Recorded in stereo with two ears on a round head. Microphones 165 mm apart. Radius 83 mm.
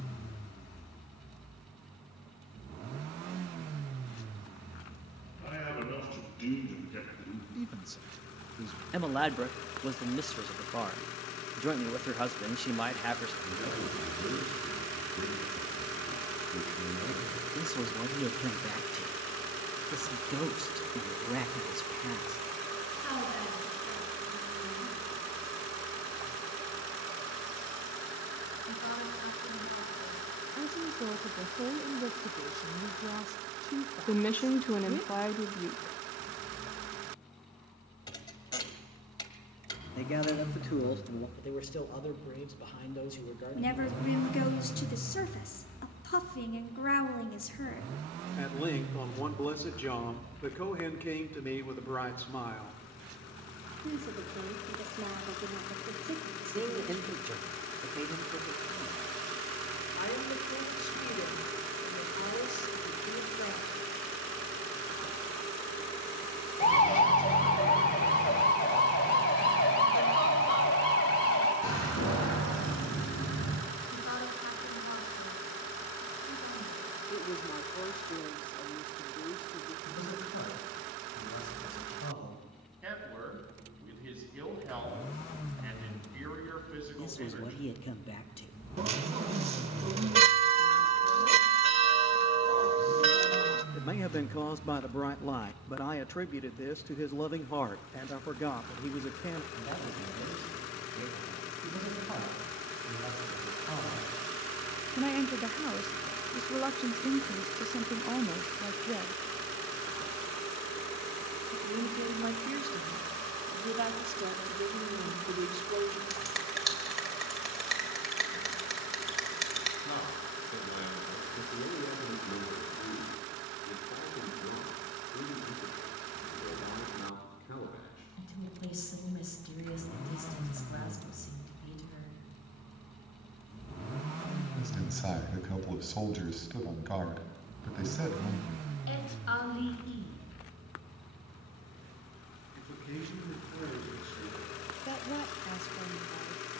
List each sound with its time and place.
5.4 s a man speaking: 40° left (ahead or behind), 8 m; by 7.5 s 30° left (ahead or behind), 7.5 m
7.5 s a man speaking: centre (ahead or behind), 0.5 m
8.9 s a man speaking: centre (ahead or behind), 0.6 m
13.4 s a man speaking: 5° left (ahead or behind), 8 m
17.6 s a man speaking: 5° right (ahead or behind), 1.0 m
23.0 s a woman speaking: 10° left (ahead or behind), 8 m
28.7 s a woman speaking: 70° left (ahead or behind), 3.5 m
30.6 s a woman speaking: 20° right (ahead or behind), 0.5 m
34.1 s a woman speaking: 10° left (ahead or behind), 0.6 m
38.1 s a thud: 25° left (ahead or behind), 1.4 m
40.0 s a man speaking: 55° left (ahead or behind), 0.9 m
41.4 s a man speaking: 45° left (ahead or behind), 1.9 m
43.5 s a woman speaking: 55° left (ahead or behind), 1.5 m
48.4 s a man speaking: 10° left (ahead or behind), 2 m
53.8 s a woman speaking: 35° right (ahead or behind), 1.7 m
56.5 s a man speaking: 10° right (ahead or behind), 1.5 m
60.0 s a woman speaking: 65° left (ahead or behind), 2 m
66.6 s a siren: 40° left (ahead or behind), 2.5 m; by 71.5 s 75° left (ahead or behind), 4.5 m
71.6 s a door slam: 90° left, 7.5 m
73.9 s a woman speaking: 80° left, 3 m
77.1 s a woman speaking: 25° left (ahead or behind), 0.8 m
79.8 s a man speaking: 80° left, 4 m
82.8 s a man speaking: 10° right (ahead or behind), 6.5 m
87.0 s a man speaking: 30° left (ahead or behind), 1.0 m
88.8 s a chime: 35° right (ahead or behind), 0.7 m
93.7 s a man speaking: 15° left (ahead or behind), 0.5 m
99.5 s a man speaking: 35° left (ahead or behind), 5 m
101.6 s a man speaking: centre (ahead or behind), 6 m
105.0 s a woman speaking: 5° right (ahead or behind), 0.6 m
111.5 s a woman speaking: 55° right (ahead or behind), 1.8 m
116.1 s a finger snap: centre (ahead or behind), 3 m
119.8 s a man speaking: 55° left (ahead or behind), 3.5 m
121.3 s a man speaking: 65° left (ahead or behind), 2.5 m
128.2 s a woman speaking: 80° left, 4 m
134.6 s a man speaking: 5° left (ahead or behind), 4.5 m
138.9 s a woman speaking: 80° left, 3.5 m
142.6 s a man speaking: 80° left, 9.5 m
144.8 s a woman speaking: 35° left (ahead or behind), 0.8 m